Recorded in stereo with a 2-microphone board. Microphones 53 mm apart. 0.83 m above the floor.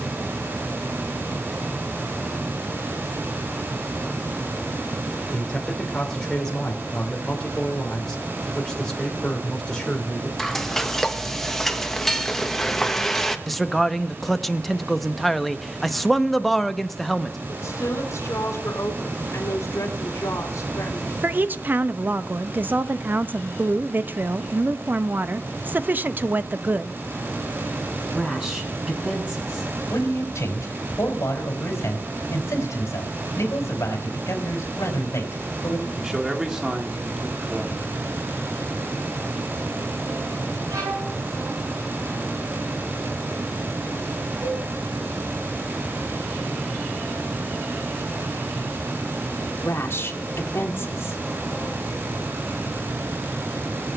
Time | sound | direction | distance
5.3 | a man speaking | 15° left (ahead or behind) | 3 m
10.4 | frying | 5° left (ahead or behind) | 0.8 m
13.5 | a man speaking | 5° left (ahead or behind) | 0.6 m
17.5 | a woman speaking | 65° left (ahead or behind) | 2.5 m
21.2 | a woman speaking | 35° right (ahead or behind) | 0.6 m
28.1 | a woman speaking | 20° right (ahead or behind) | 5 m
29.9 | a man speaking | 65° left (ahead or behind) | 4 m
36.0 | a man speaking | 15° right (ahead or behind) | 1.9 m
40.7 | a violin | 85° right | 6.5 m
44.4 | a cowbell | 80° right | 8.5 m
49.6 | a woman speaking | 50° left (ahead or behind) | 2 m